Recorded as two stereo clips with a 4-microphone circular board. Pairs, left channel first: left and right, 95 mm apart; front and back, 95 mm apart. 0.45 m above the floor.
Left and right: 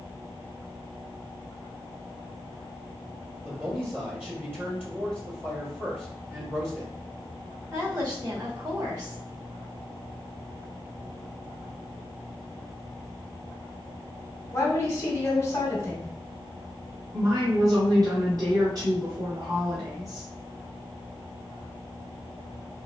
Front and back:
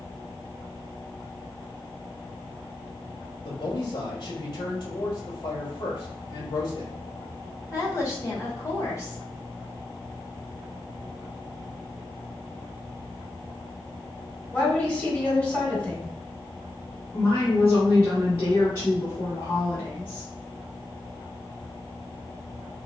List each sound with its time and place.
3.4 s a man speaking: 25° right, 1.2 m
7.7 s a woman speaking: 50° right, 2.0 m
14.5 s a woman speaking: 60° left, 1.5 m
17.1 s a woman speaking: 55° right, 1.4 m